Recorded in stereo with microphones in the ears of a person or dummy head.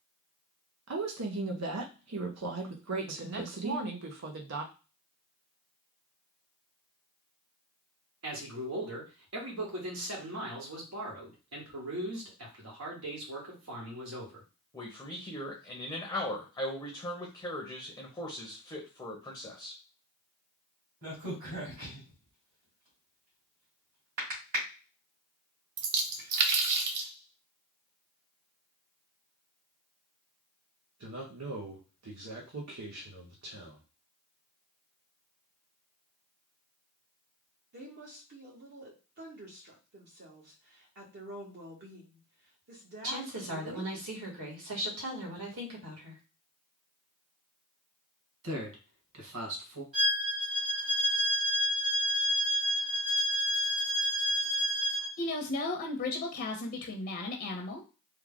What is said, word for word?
"I was thinking of that," he replied with great But the next simplicity. morning, before the doctor As he grew older, every book within seven miles was borrowed and perused after the hard day's work of farming was over. "Wait for me here, and in an hour I will return with carriages and horses fit for a princess." Knuckle crack. Do not know the exact location of the town. They must be a little thunderstruck themselves at their own well-being. This Chances are that when I see her, Grace, I shall tell her what I think about her. Third, to fast forward. He knows no unbridgeable chasm between man and animal.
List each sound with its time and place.
0.9 s a woman speaking: 85° right, 0.7 m
3.1 s a woman speaking: 60° right (ahead or behind), 0.7 m
8.2 s a man speaking: 75° right (ahead or behind), 1.8 m
14.7 s a man speaking: 15° left (ahead or behind), 0.7 m
21.0 s a crack: 45° right (ahead or behind), 2 m
25.8 s a splash: 55° right (ahead or behind), 0.9 m
31.0 s a man speaking: 75° right (ahead or behind), 0.8 m
37.7 s a woman speaking: 55° right (ahead or behind), 1.6 m
43.0 s a woman speaking: 90° right, 1.7 m
48.4 s a man speaking: 70° right (ahead or behind), 1.6 m
49.9 s a violin: 40° right (ahead or behind), 2 m
55.2 s a woman speaking: 50° left (ahead or behind), 0.9 m